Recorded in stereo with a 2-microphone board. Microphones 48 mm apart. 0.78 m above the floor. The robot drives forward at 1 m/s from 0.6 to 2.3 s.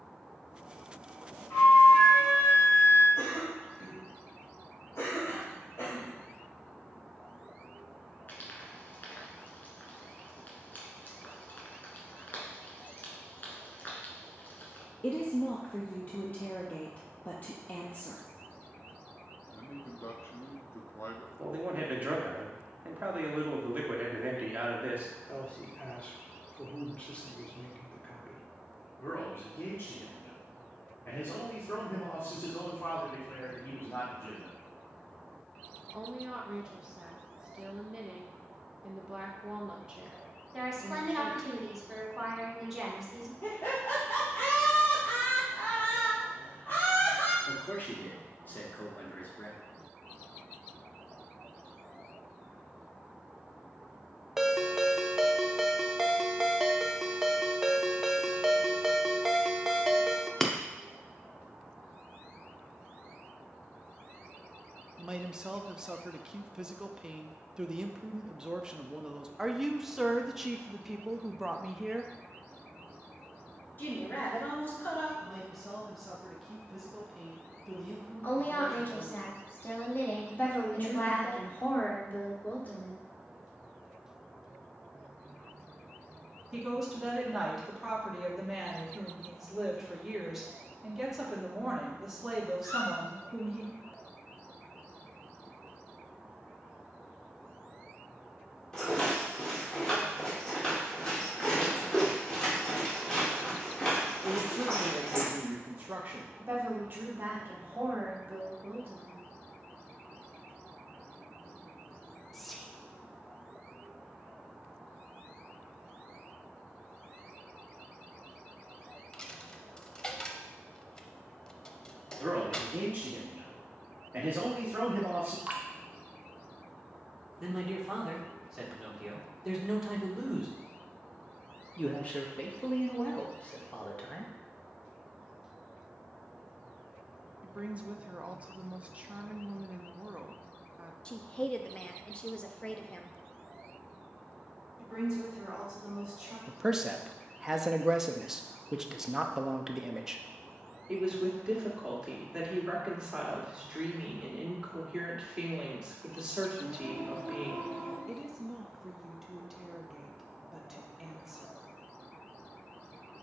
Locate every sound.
1.5 s a flute: 65° left (ahead or behind), 3 m; by 3.0 s 55° left (ahead or behind), 3.5 m
3.1 s a cough: 70° left (ahead or behind), 3 m
8.3 s frying: 40° left (ahead or behind), 1.5 m
15.0 s a woman speaking: 35° left (ahead or behind), 0.7 m
19.5 s a man speaking: 55° left (ahead or behind), 0.8 m
21.4 s a man speaking: 40° right (ahead or behind), 1.3 m
25.3 s a man speaking: 30° left (ahead or behind), 1.5 m
29.0 s a man speaking: 60° left (ahead or behind), 1.7 m
35.9 s a woman speaking: 20° right (ahead or behind), 1.0 m
40.5 s a woman speaking: 5° right (ahead or behind), 1.9 m
43.4 s laughter: 60° left (ahead or behind), 2.0 m
47.5 s a man speaking: 45° left (ahead or behind), 1.6 m
54.4 s a ringtone: 5° right (ahead or behind), 0.5 m
60.4 s breaking glass: 5° left (ahead or behind), 0.6 m
65.0 s a man speaking: 15° right (ahead or behind), 0.6 m
69.4 s a woman speaking: 10° right (ahead or behind), 0.5 m
73.8 s a woman speaking: 40° left (ahead or behind), 2.0 m
75.2 s a man speaking: centre (ahead or behind), 1.1 m
78.2 s a woman speaking: 45° left (ahead or behind), 1.3 m
80.3 s a woman speaking: 40° left (ahead or behind), 1.7 m
86.5 s a woman speaking: 10° right (ahead or behind), 1.8 m
92.6 s a squeak: 85° left, 2 m
98.7 s a rattle: 15° left (ahead or behind), 2 m
104.2 s a man speaking: 35° right (ahead or behind), 0.7 m
106.4 s a woman speaking: 45° right (ahead or behind), 1.4 m
112.3 s whispering: centre (ahead or behind), 0.5 m
119.1 s a dropped coin: 20° left (ahead or behind), 0.6 m
122.2 s a man speaking: 45° right (ahead or behind), 1.2 m
125.5 s dripping: 30° right (ahead or behind), 0.7 m
127.4 s a man speaking: 10° right (ahead or behind), 1.7 m
131.8 s a man speaking: 25° left (ahead or behind), 1.0 m
137.4 s a woman speaking: 25° right (ahead or behind), 0.6 m
141.1 s a woman speaking: 20° left (ahead or behind), 0.6 m
144.8 s a woman speaking: 20° right (ahead or behind), 1.9 m
146.5 s a man speaking: 10° right (ahead or behind), 0.6 m
150.9 s a woman speaking: 15° right (ahead or behind), 1.7 m
156.6 s singing: 30° left (ahead or behind), 2.5 m
158.1 s a woman speaking: 5° right (ahead or behind), 0.7 m